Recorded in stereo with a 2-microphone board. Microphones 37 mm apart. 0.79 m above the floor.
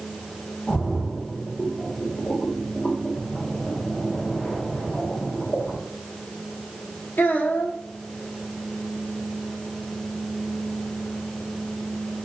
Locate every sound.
0.7 s a splash: 40° left (ahead or behind), 1.2 m
7.2 s a child speaking: 55° left (ahead or behind), 0.9 m